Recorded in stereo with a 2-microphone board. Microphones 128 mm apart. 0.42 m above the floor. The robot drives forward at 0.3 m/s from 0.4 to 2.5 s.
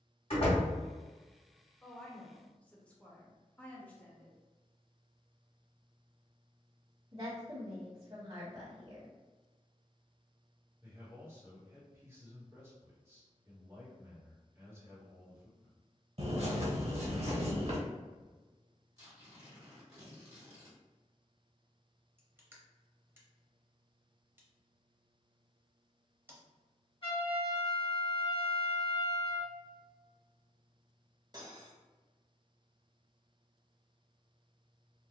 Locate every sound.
0.3 s a door slam: 50° left (ahead or behind), 1.7 m
1.8 s a woman speaking: 10° left (ahead or behind), 1.0 m
7.1 s a woman speaking: 35° right (ahead or behind), 1.3 m
10.8 s a man speaking: 20° right (ahead or behind), 1.2 m
16.2 s a bird: 50° right (ahead or behind), 0.8 m
19.0 s tearing paper: 25° right (ahead or behind), 1.7 m
22.2 s crushing: 15° right (ahead or behind), 0.7 m
27.0 s a trumpet: 45° left (ahead or behind), 1.8 m
31.3 s cutlery clinking: 30° right (ahead or behind), 0.7 m